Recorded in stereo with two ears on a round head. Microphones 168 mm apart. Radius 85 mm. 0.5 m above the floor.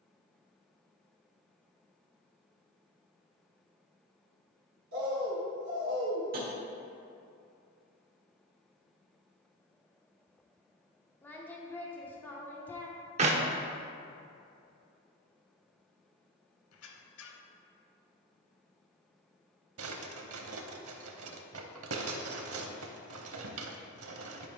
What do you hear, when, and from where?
4.9 s a bird: 80° right, 2.5 m
6.3 s tapping: 45° right (ahead or behind), 1.6 m
11.2 s singing: 10° left (ahead or behind), 1.0 m
13.2 s a clap: 35° right (ahead or behind), 0.7 m
16.7 s a squeak: 80° left, 0.8 m
19.8 s a drawer: 85° right, 0.7 m